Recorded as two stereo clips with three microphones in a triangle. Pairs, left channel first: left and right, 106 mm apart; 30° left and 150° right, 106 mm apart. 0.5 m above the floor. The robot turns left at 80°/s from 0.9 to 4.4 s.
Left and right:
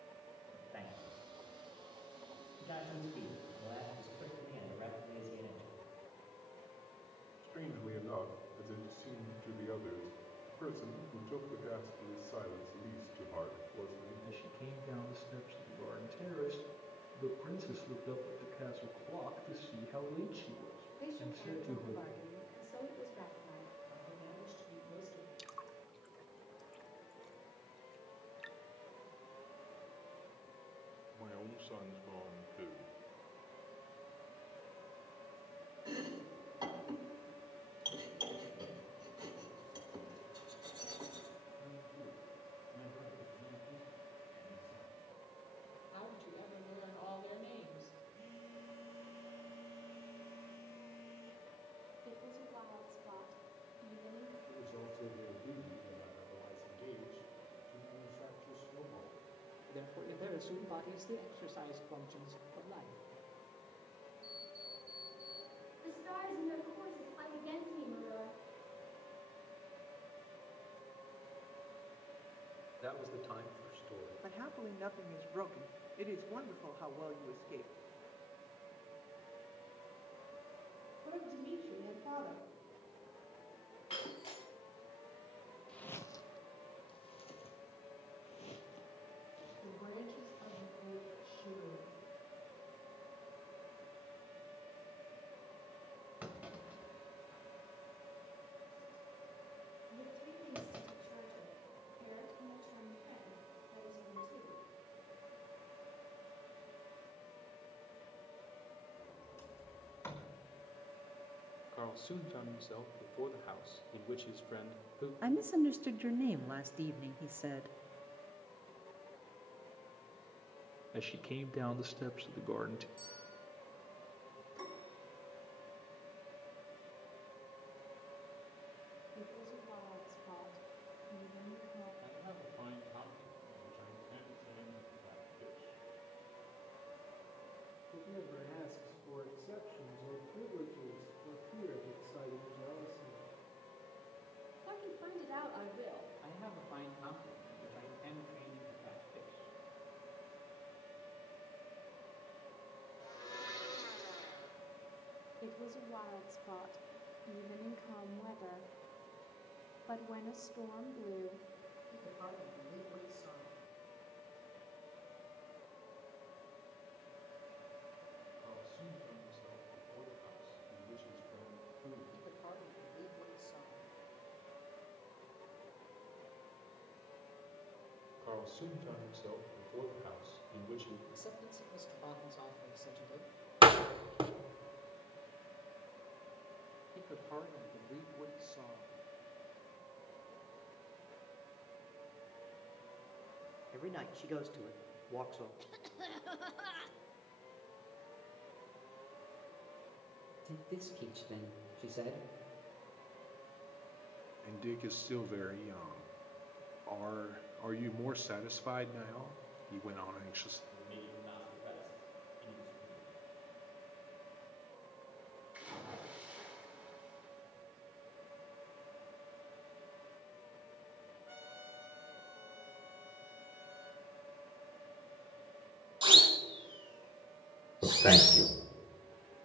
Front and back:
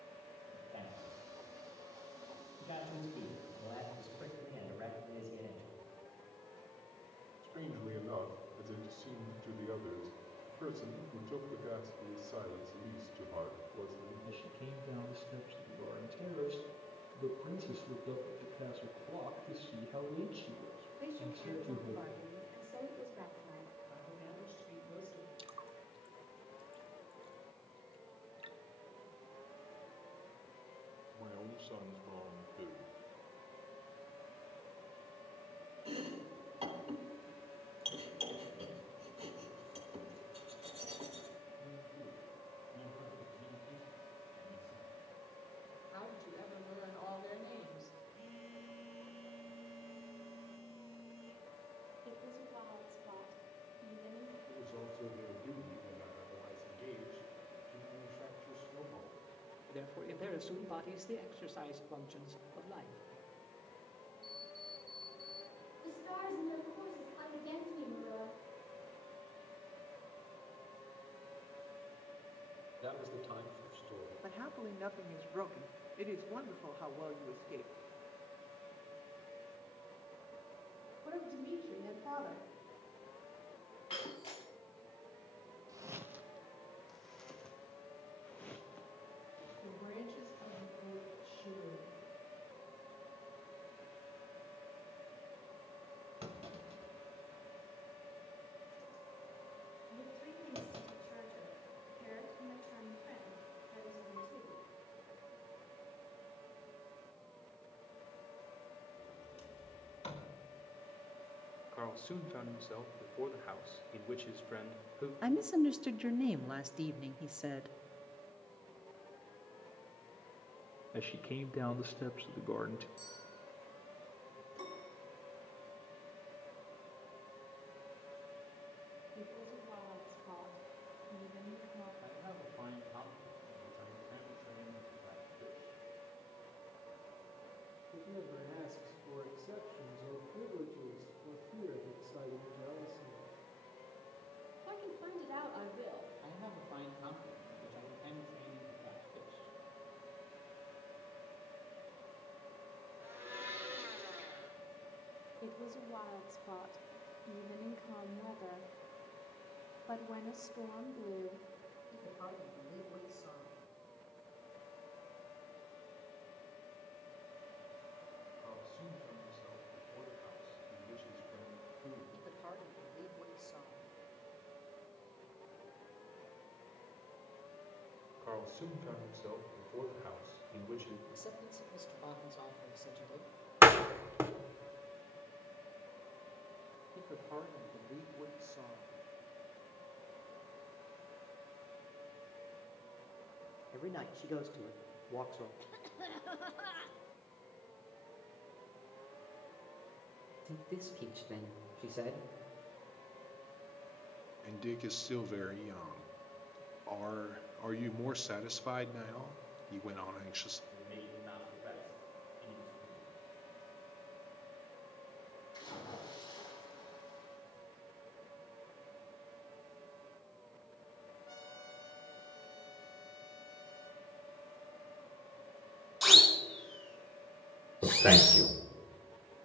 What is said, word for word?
Thank you. Got to his feet. The laugh was quickening at a rapid as he had entered. Strangely enough, as it seemed to the others, the person who took the ghastly silence least to heart was the... As she came down the steps of the garden terrace, the princess looked up at the castle clock to see how late she was, Please and said to her, and say it was back night. I will never speak listen. My own son's gone too. How did you ever learn all their names? It was a wild spot, even in... It was also their duty, when not otherwise engaged, to manufacture snowballs. Therefore, it very soon embodies the exercise functions of life. The stars in their courses fight against me, Maror. That was the time for a story. But happily nothing is broken. It is wonderful how well you escaped. What of Dimitri and father? The branches of the oak shivered. We have three things to take charge of. The parrot and my charming friend. That is number two. Carl soon found himself before the house in which his friend who... I misunderstood your name last evening, he said. As she came down the steps of the garden. T it was a wild spot, even with not... I have a fine topic, which I intend showing like this. It never asks for exceptions or privileges for fear of exciting jealousy. If I can find it out, I will. I have a fine topic, which I intend training to catch fish. It was a wild spot, even in calm weather. But when a storm blew, he could hardly believe what he saw. Carl soon found himself before the house in which his friend who... He could hardly believe what he saw. Carl soon found himself before the house in which his... Acceptance of Mister Bottom's offer of such a day. He could hardly believe what he saw. Every night she goes to it, walks off. Take this peach, then, she said. And Dick is still very young. Are are you more satisfied now? He went on anxiously. The maid did not rest. Thank you.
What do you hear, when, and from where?
0.5 s a man speaking: 155° right, 5.5 m; by 5.8 s 75° right, 5.5 m
7.4 s a man speaking: 160° left, 5 m
14.2 s a man speaking: 175° right, 4.5 m
21.0 s a woman speaking: 145° left, 2 m
23.9 s a woman speaking: 50° right, 8.5 m
25.4 s a splash: straight behind, 0.9 m
31.1 s a man speaking: 160° right, 1.1 m
35.9 s chopping: 135° right, 4 m
41.6 s a man speaking: 20° left, 8 m
45.9 s a woman speaking: 85° left, 5 m
48.1 s a phone buzzing: 25° left, 6.5 m
52.0 s a woman speaking: 130° right, 3.5 m
54.5 s a man speaking: 110° left, 6 m
59.7 s a man speaking: 70° right, 1.4 m
64.2 s an alarm clock: 105° right, 4.5 m
65.8 s a woman speaking: 15° right, 9 m
72.8 s a man speaking: 170° right, 5 m
74.2 s a woman speaking: 115° right, 1.0 m
81.0 s a woman speaking: 80° right, 3.5 m
83.9 s breaking glass: 60° left, 3.5 m
85.7 s footsteps: 170° left, 0.6 m; by 90.6 s 95° left, 3 m
89.6 s a woman speaking: 50° left, 6.5 m
96.2 s a clunk: 165° right, 1.9 m
99.9 s a woman speaking: 50° right, 8 m
104.2 s a piano: 70° left, 2 m
109.0 s a sliding door: 25° left, 3 m
111.7 s a man speaking: 105° left, 1.3 m
115.2 s a woman speaking: 85° right, 0.7 m
120.9 s a man speaking: 10° right, 0.7 m
123.0 s a bell: 50° left, 5 m
124.5 s a piano: 145° right, 4.5 m
129.2 s a woman speaking: 140° left, 3 m
132.0 s a man speaking: 90° right, 3.5 m
137.9 s a man speaking: 160° left, 3.5 m
144.7 s a woman speaking: 125° right, 3 m
146.2 s a man speaking: 165° left, 5 m
153.0 s a blender: 140° left, 5 m
155.4 s a woman speaking: 60° left, 1.0 m
161.9 s a woman speaking: 30° right, 5 m
168.4 s a man speaking: 50° right, 4.5 m
172.1 s a woman speaking: 115° left, 2.5 m
178.2 s a man speaking: 90° right, 2.5 m
181.1 s a man speaking: 60° left, 1.8 m
183.6 s a door slam: 85° right, 1.0 m
186.9 s a woman speaking: 155° right, 1.1 m
193.7 s a man speaking: 5° right, 1.0 m
195.6 s a cough: straight ahead, 0.7 m
200.4 s a man speaking: 80° right, 1.4 m
204.4 s a man speaking: 70° right, 0.7 m
210.7 s a man speaking: 80° right, 6 m
215.5 s a splash: 15° right, 4 m
221.3 s a trumpet: 20° right, 5 m
226.0 s a siren: 60° right, 3.5 m; by 228.5 s 45° right, 6.5 m
227.8 s a man speaking: 140° left, 2.0 m